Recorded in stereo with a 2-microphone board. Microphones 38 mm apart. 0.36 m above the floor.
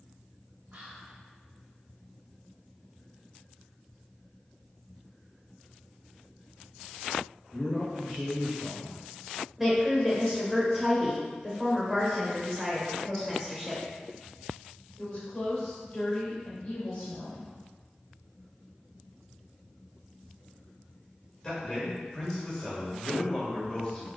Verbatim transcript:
You're not from Chili Farm. They proved that Mister Bert Tybee, the former bartender, desired the postmastership. It was close, dirty, and evil-smelling. That day, Prince Vasella no longer boasted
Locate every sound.
0.7 s whispering: 45° right (ahead or behind), 1.3 m
7.5 s a man speaking: centre (ahead or behind), 1.4 m
9.6 s a woman speaking: 10° right (ahead or behind), 1.2 m
15.0 s a woman speaking: 30° left (ahead or behind), 1.5 m
21.4 s a man speaking: 30° left (ahead or behind), 1.4 m